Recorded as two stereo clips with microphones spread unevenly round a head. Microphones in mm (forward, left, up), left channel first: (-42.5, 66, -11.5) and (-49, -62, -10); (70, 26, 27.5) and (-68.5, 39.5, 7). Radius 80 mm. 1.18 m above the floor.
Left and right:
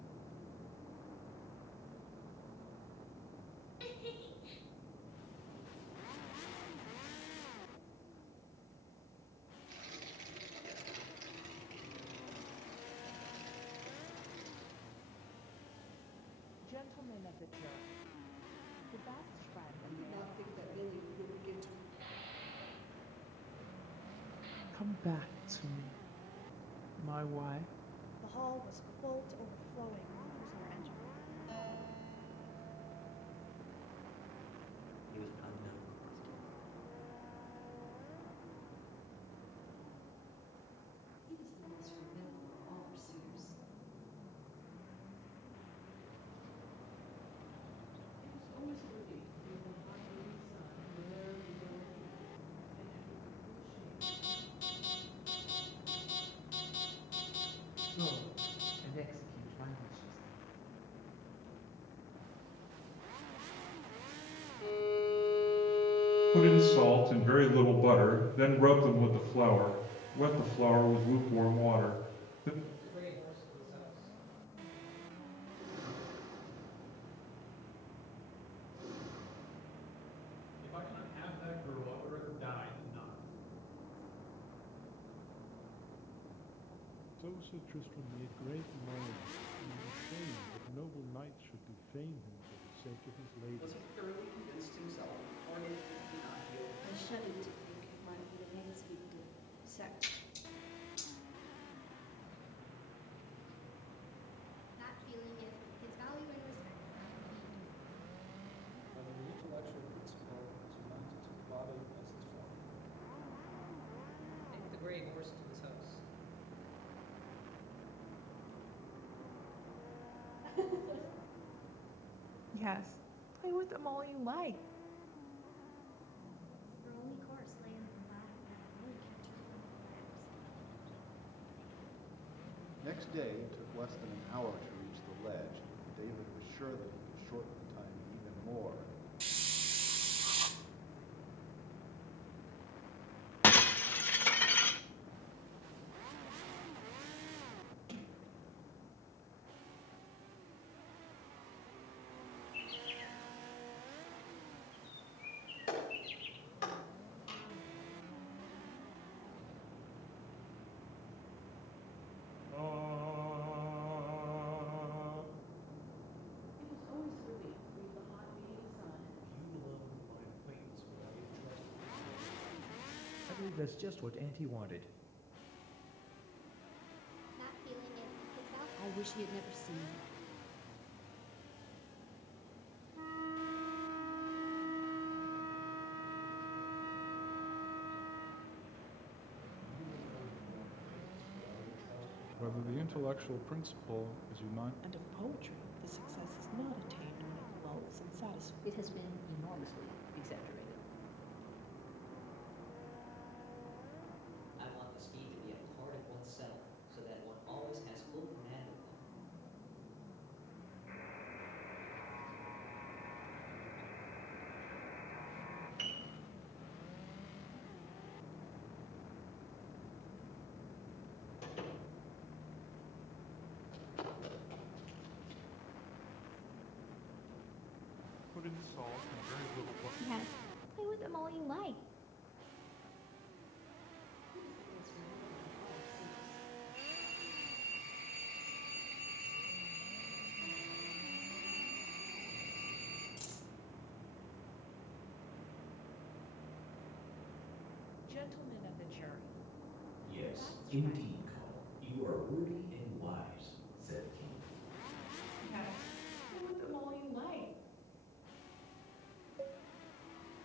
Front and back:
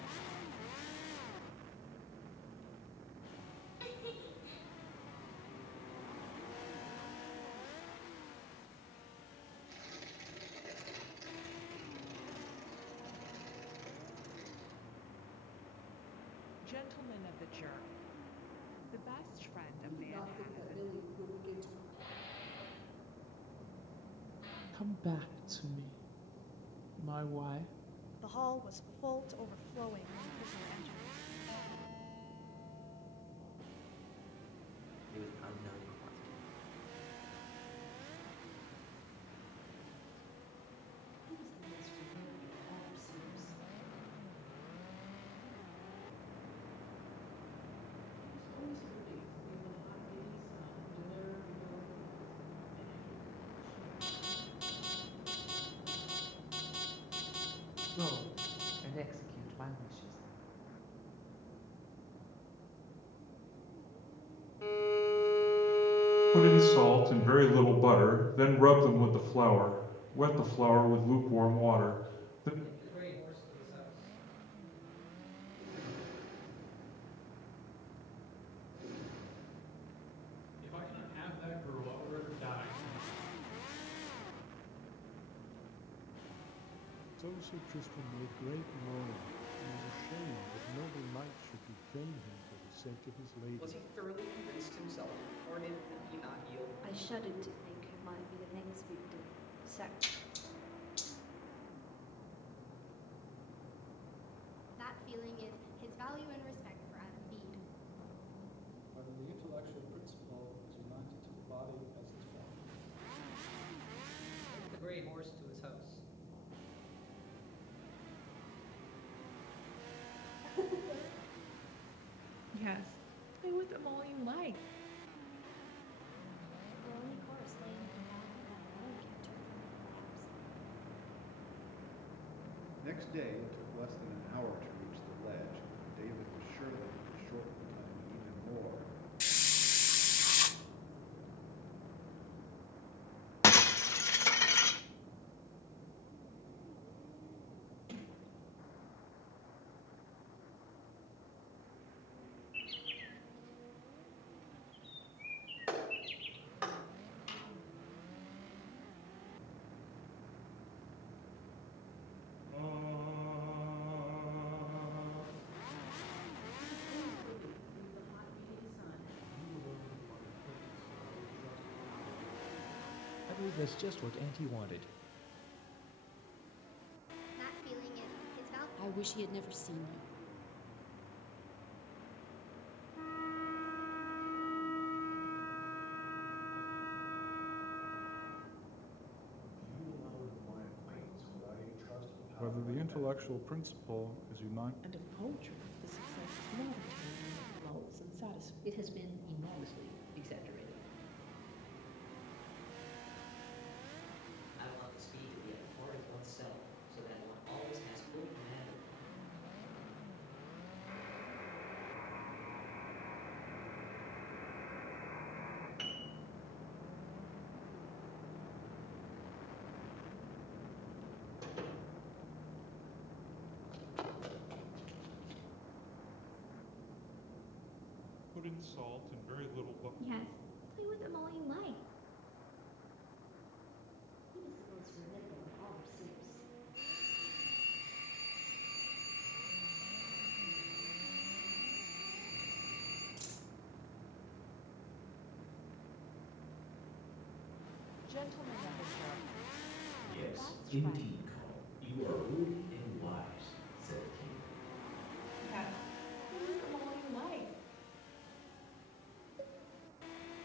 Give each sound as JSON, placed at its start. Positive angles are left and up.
{"t": 3.8, "sound": "a giggle", "azimuth_deg": 65, "distance_m": 3.0}
{"t": 9.7, "sound": "tearing paper", "azimuth_deg": -115, "distance_m": 2.5}
{"t": 16.6, "sound": "a woman speaking", "azimuth_deg": 15, "distance_m": 0.7}
{"t": 19.8, "sound": "a woman speaking", "azimuth_deg": -125, "distance_m": 3.0}
{"t": 21.9, "sound": "dishes clattering", "azimuth_deg": -70, "distance_m": 4.0}
{"t": 24.7, "sound": "a woman speaking", "azimuth_deg": -155, "distance_m": 0.5}
{"t": 28.2, "sound": "a woman speaking", "azimuth_deg": 35, "distance_m": 0.6}
{"t": 31.5, "sound": "a guitar", "azimuth_deg": 25, "distance_m": 3.0}
{"t": 35.1, "sound": "a man speaking", "azimuth_deg": 100, "distance_m": 3.0}
{"t": 41.3, "sound": "a woman speaking", "azimuth_deg": 35, "distance_m": 8.5}
{"t": 48.2, "sound": "a woman speaking", "azimuth_deg": 30, "distance_m": 8.0}
{"t": 54.0, "sound": "an alarm", "azimuth_deg": 90, "distance_m": 5.5}
{"t": 58.0, "sound": "a woman speaking", "azimuth_deg": 90, "distance_m": 1.4}
{"t": 64.6, "sound": "a violin", "azimuth_deg": 65, "distance_m": 0.7}
{"t": 66.3, "sound": "a man speaking", "azimuth_deg": 60, "distance_m": 2.0}
{"t": 72.6, "sound": "a man speaking", "azimuth_deg": -50, "distance_m": 8.0}
{"t": 75.5, "sound": "a whoosh", "azimuth_deg": -150, "distance_m": 2.5}
{"t": 80.6, "sound": "a man speaking", "azimuth_deg": 35, "distance_m": 5.0}
{"t": 87.2, "sound": "a man speaking", "azimuth_deg": 35, "distance_m": 0.5}
{"t": 93.6, "sound": "a man speaking", "azimuth_deg": 85, "distance_m": 4.0}
{"t": 96.8, "sound": "a woman speaking", "azimuth_deg": 90, "distance_m": 2.0}
{"t": 100.0, "sound": "a splash", "azimuth_deg": 45, "distance_m": 2.5}
{"t": 104.8, "sound": "a woman speaking", "azimuth_deg": 80, "distance_m": 2.5}
{"t": 108.9, "sound": "a man speaking", "azimuth_deg": -130, "distance_m": 2.5}
{"t": 114.5, "sound": "a man speaking", "azimuth_deg": -90, "distance_m": 2.0}
{"t": 120.4, "sound": "laughter", "azimuth_deg": -120, "distance_m": 1.1}
{"t": 122.5, "sound": "a woman speaking", "azimuth_deg": -160, "distance_m": 0.8}
{"t": 126.8, "sound": "a woman speaking", "azimuth_deg": 45, "distance_m": 1.9}
{"t": 132.8, "sound": "a man speaking", "azimuth_deg": -150, "distance_m": 2.0}
{"t": 139.2, "sound": "a hiss", "azimuth_deg": -35, "distance_m": 0.6}
{"t": 143.4, "sound": "breaking glass", "azimuth_deg": 25, "distance_m": 0.5}
{"t": 147.9, "sound": "a sliding door", "azimuth_deg": -130, "distance_m": 2.5}
{"t": 152.5, "sound": "a bird", "azimuth_deg": 80, "distance_m": 2.5}
{"t": 155.7, "sound": "a clap", "azimuth_deg": 95, "distance_m": 4.5}
{"t": 157.3, "sound": "a snare drum", "azimuth_deg": 30, "distance_m": 6.0}
{"t": 162.5, "sound": "singing", "azimuth_deg": -155, "distance_m": 2.0}
{"t": 166.6, "sound": "a woman speaking", "azimuth_deg": -10, "distance_m": 1.9}
{"t": 169.2, "sound": "a man speaking", "azimuth_deg": -85, "distance_m": 5.5}
{"t": 173.3, "sound": "a man speaking", "azimuth_deg": -35, "distance_m": 0.6}
{"t": 177.4, "sound": "a woman speaking", "azimuth_deg": -35, "distance_m": 0.9}
{"t": 178.8, "sound": "a woman speaking", "azimuth_deg": 10, "distance_m": 0.5}
{"t": 182.9, "sound": "a flute", "azimuth_deg": -55, "distance_m": 1.0}
{"t": 189.6, "sound": "a man speaking", "azimuth_deg": -95, "distance_m": 9.0}
{"t": 192.4, "sound": "a man speaking", "azimuth_deg": -160, "distance_m": 0.6}
{"t": 194.8, "sound": "a woman speaking", "azimuth_deg": -135, "distance_m": 1.2}
{"t": 198.6, "sound": "a man speaking", "azimuth_deg": 155, "distance_m": 1.4}
{"t": 204.6, "sound": "a man speaking", "azimuth_deg": -40, "distance_m": 5.0}
{"t": 210.9, "sound": "a buzzer", "azimuth_deg": 65, "distance_m": 4.5}
{"t": 215.8, "sound": "a piano", "azimuth_deg": -95, "distance_m": 2.0}
{"t": 221.4, "sound": "a door slam", "azimuth_deg": 110, "distance_m": 3.5}
{"t": 223.7, "sound": "running footsteps", "azimuth_deg": 75, "distance_m": 4.0}
{"t": 228.3, "sound": "a man speaking", "azimuth_deg": 155, "distance_m": 1.2}
{"t": 230.0, "sound": "a woman speaking", "azimuth_deg": 180, "distance_m": 0.8}
{"t": 234.3, "sound": "a woman speaking", "azimuth_deg": -95, "distance_m": 2.5}
{"t": 236.7, "sound": "a phone ringing", "azimuth_deg": -75, "distance_m": 7.5}
{"t": 243.2, "sound": "a dropped coin", "azimuth_deg": 130, "distance_m": 6.0}
{"t": 248.0, "sound": "a woman speaking", "azimuth_deg": 60, "distance_m": 1.2}
{"t": 250.1, "sound": "a man speaking", "azimuth_deg": -50, "distance_m": 7.0}
{"t": 255.4, "sound": "a woman speaking", "azimuth_deg": 80, "distance_m": 5.0}
{"t": 259.4, "sound": "a cowbell", "azimuth_deg": -135, "distance_m": 1.1}